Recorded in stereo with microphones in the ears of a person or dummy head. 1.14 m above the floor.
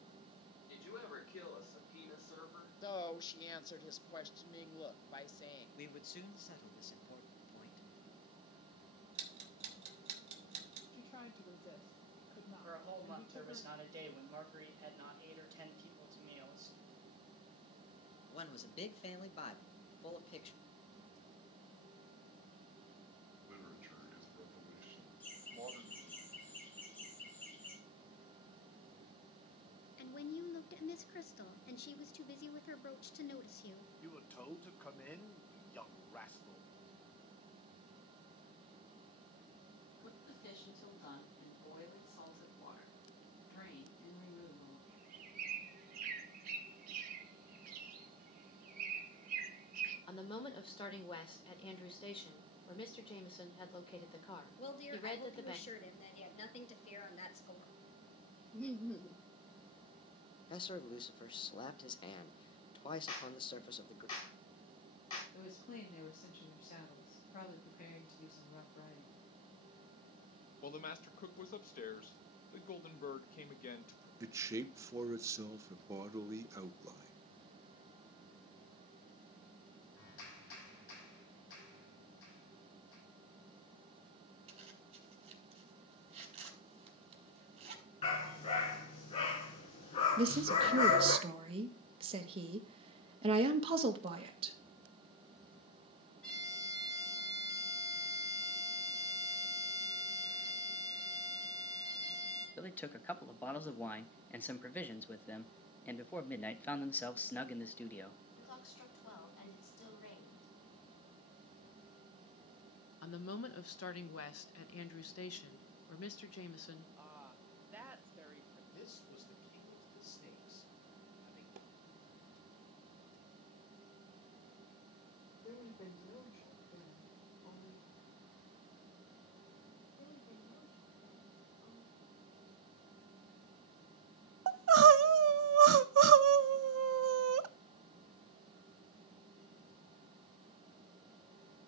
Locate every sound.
0.7 s a woman speaking: 85° left, 4.5 m
2.8 s a woman speaking: 25° left (ahead or behind), 0.6 m
5.8 s a man speaking: 50° left (ahead or behind), 1.0 m
9.2 s ticking: 40° right (ahead or behind), 2.5 m
10.9 s a woman speaking: 20° left (ahead or behind), 0.7 m
12.6 s a man speaking: 20° right (ahead or behind), 4.5 m
18.3 s a man speaking: 35° left (ahead or behind), 1.1 m
23.4 s a man speaking: 10° right (ahead or behind), 5.5 m
25.2 s laughter: 10° left (ahead or behind), 1.2 m
30.0 s a woman speaking: 45° left (ahead or behind), 0.6 m
34.0 s a man speaking: 10° left (ahead or behind), 0.7 m
40.0 s a woman speaking: 60° left (ahead or behind), 6.5 m
44.9 s a bird: 50° right (ahead or behind), 1.9 m
50.1 s a woman speaking: 30° left (ahead or behind), 1.4 m
54.6 s a woman speaking: 40° left (ahead or behind), 1.8 m
58.5 s laughter: 5° left (ahead or behind), 0.5 m
60.5 s a man speaking: 25° left (ahead or behind), 0.6 m
63.1 s a clap: 40° left (ahead or behind), 4.5 m
65.3 s a woman speaking: 45° left (ahead or behind), 1.2 m
70.6 s a man speaking: 45° left (ahead or behind), 0.8 m
74.2 s a man speaking: 15° right (ahead or behind), 0.5 m
80.0 s a clap: 65° left (ahead or behind), 6.5 m
84.5 s a zipper: 40° right (ahead or behind), 4.5 m
88.0 s a dog barking: 40° left (ahead or behind), 5 m
90.2 s a woman speaking: 30° right (ahead or behind), 1.5 m
96.2 s a violin: 5° left (ahead or behind), 3 m
102.6 s a man speaking: 10° left (ahead or behind), 0.9 m
108.4 s a woman speaking: 80° left, 6 m
113.0 s a woman speaking: 70° left (ahead or behind), 0.9 m
117.0 s a woman speaking: 5° right (ahead or behind), 0.7 m
118.7 s a man speaking: 60° left (ahead or behind), 2.5 m
121.5 s a splash: 50° right (ahead or behind), 1.5 m
125.4 s a woman speaking: 50° left (ahead or behind), 4 m
129.9 s a woman speaking: 60° left (ahead or behind), 6 m
134.5 s crying: 70° right (ahead or behind), 0.5 m